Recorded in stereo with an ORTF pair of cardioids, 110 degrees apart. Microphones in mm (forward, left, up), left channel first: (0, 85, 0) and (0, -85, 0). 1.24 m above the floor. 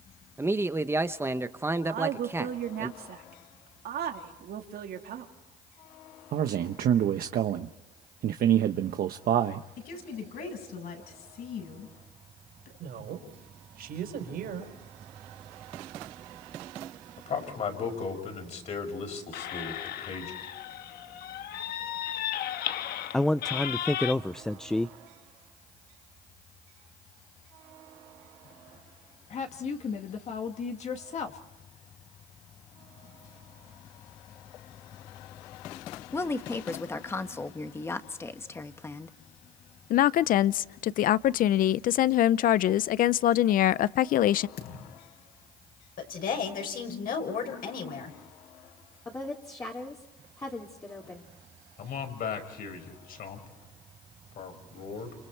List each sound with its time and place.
0.4 s a man speaking: 15° right, 0.9 m
1.9 s a woman speaking: 65° right, 3 m
6.3 s a man speaking: 60° right, 1.0 m
9.8 s a woman speaking: 65° left, 10 m
12.8 s a woman speaking: 65° right, 5 m
17.2 s a man speaking: 45° left, 5.5 m
19.3 s a squeak: 70° left, 1.1 m
23.1 s a man speaking: 5° left, 0.5 m
29.3 s a woman speaking: 40° left, 1.9 m
36.1 s a woman speaking: 15° left, 1.7 m
39.9 s a woman speaking: 55° left, 0.7 m
44.6 s a thud: 65° left, 9 m
46.0 s a woman speaking: 60° left, 6.5 m
49.0 s a woman speaking: 20° left, 3 m
51.8 s a man speaking: 55° left, 6 m